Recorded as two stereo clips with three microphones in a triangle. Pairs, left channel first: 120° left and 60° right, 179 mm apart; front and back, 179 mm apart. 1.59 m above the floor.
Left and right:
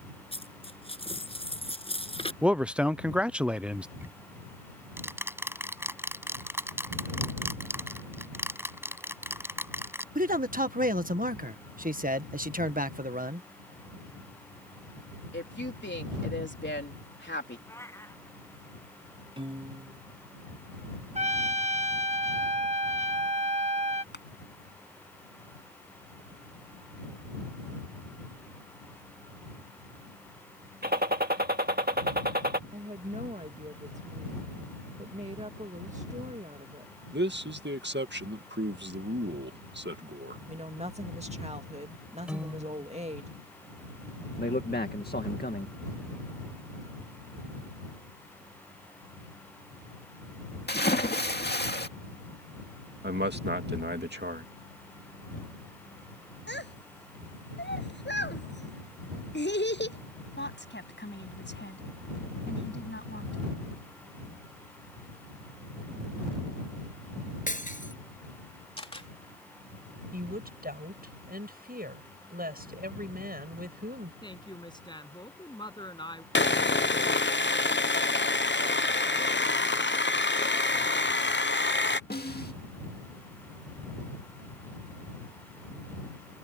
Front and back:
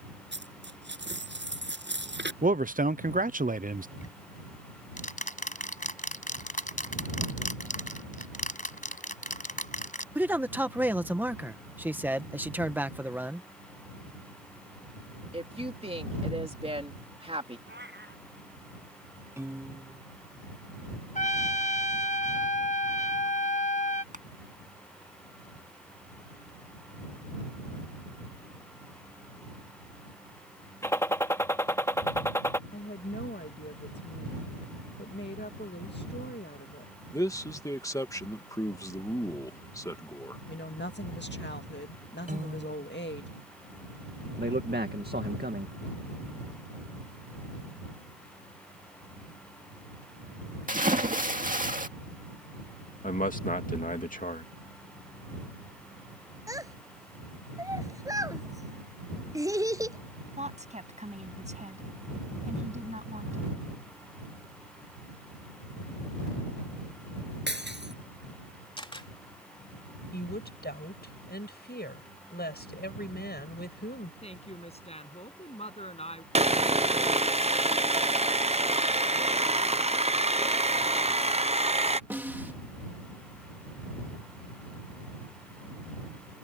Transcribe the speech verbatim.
Wolverstone congratulated him. Put it on the top rail as a marker, she said as she turned back for the run. If you think it has been happy. This is the exception that proves the rule, said Gore. We know nothing of his childhood, nothing of his old age. They looked back and saw him coming. I must not deny the charge. Thoughts kept coming into his head, and he did not want to. He would doubt and fear, lest every man with whom... Thank you, Miss Stanhope, and Mother and I...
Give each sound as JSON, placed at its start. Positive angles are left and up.
{"t": 0.3, "sound": "a dropped coin", "azimuth_deg": 180}
{"t": 2.4, "sound": "a man speaking", "azimuth_deg": -145}
{"t": 4.0, "sound": "ticking", "azimuth_deg": 10}
{"t": 10.2, "sound": "a man speaking", "azimuth_deg": -100}
{"t": 15.3, "sound": "a woman speaking", "azimuth_deg": 125}
{"t": 17.7, "sound": "a cat meowing", "azimuth_deg": -165}
{"t": 19.4, "sound": "a piano", "azimuth_deg": -110}
{"t": 21.1, "sound": "a trumpet", "azimuth_deg": -25}
{"t": 24.1, "sound": "crushing", "azimuth_deg": 140}
{"t": 30.8, "sound": "a gunshot", "azimuth_deg": -75}
{"t": 32.7, "sound": "a woman speaking", "azimuth_deg": -10}
{"t": 37.1, "sound": "a man speaking", "azimuth_deg": -70}
{"t": 40.5, "sound": "a woman speaking", "azimuth_deg": -10}
{"t": 42.3, "sound": "a piano", "azimuth_deg": -145}
{"t": 44.4, "sound": "a man speaking", "azimuth_deg": 150}
{"t": 50.7, "sound": "a splash", "azimuth_deg": 140}
{"t": 53.0, "sound": "a man speaking", "azimuth_deg": -40}
{"t": 56.5, "sound": "a child speaking", "azimuth_deg": 110}
{"t": 60.4, "sound": "a woman speaking", "azimuth_deg": 130}
{"t": 67.5, "sound": "breaking glass", "azimuth_deg": 165}
{"t": 68.8, "sound": "a camera shutter", "azimuth_deg": 60}
{"t": 70.1, "sound": "a woman speaking", "azimuth_deg": -25}
{"t": 74.2, "sound": "a woman speaking", "azimuth_deg": 55}
{"t": 76.3, "sound": "sawing", "azimuth_deg": 125}
{"t": 82.1, "sound": "a snare drum", "azimuth_deg": 100}